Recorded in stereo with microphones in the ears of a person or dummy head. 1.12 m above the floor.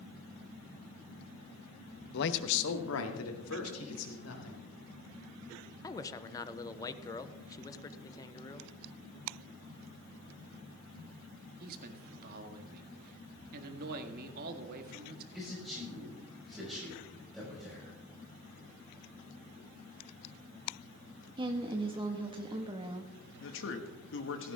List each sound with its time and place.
2.1 s a man speaking: 60° left (ahead or behind), 0.9 m; by 4.6 s 90° left, 4.5 m
5.8 s a man speaking: 20° left (ahead or behind), 0.8 m
11.6 s a man speaking: 45° right (ahead or behind), 1.7 m
15.3 s a man speaking: 5° right (ahead or behind), 6 m
21.4 s a woman speaking: 30° right (ahead or behind), 1.7 m
23.4 s a man speaking: 65° left (ahead or behind), 1.9 m